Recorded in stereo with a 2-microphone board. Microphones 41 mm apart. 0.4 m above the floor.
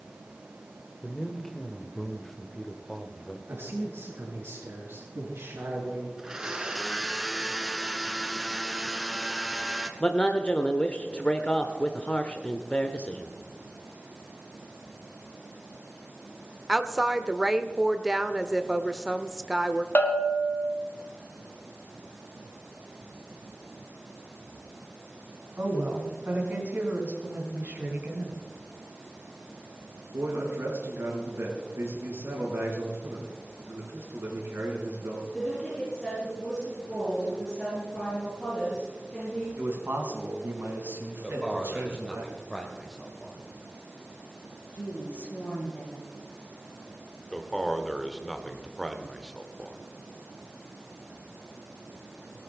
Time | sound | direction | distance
1.0 | a man speaking | 10° left (ahead or behind) | 1.3 m
3.5 | a man speaking | 70° right (ahead or behind) | 5.5 m
6.2 | a blender | 20° right (ahead or behind) | 1.2 m
10.0 | a man speaking | 30° left (ahead or behind) | 0.9 m
16.7 | a woman speaking | 15° right (ahead or behind) | 0.9 m
19.9 | a bell | 50° left (ahead or behind) | 2 m
25.6 | a woman speaking | 55° right (ahead or behind) | 4 m
30.1 | a man speaking | 80° right | 5 m
35.3 | a woman speaking | 5° left (ahead or behind) | 7.5 m
39.6 | a man speaking | 55° right (ahead or behind) | 3.5 m
41.2 | a man speaking | centre (ahead or behind) | 2 m
44.7 | a woman speaking | 35° left (ahead or behind) | 8 m
47.3 | a man speaking | 10° left (ahead or behind) | 1.4 m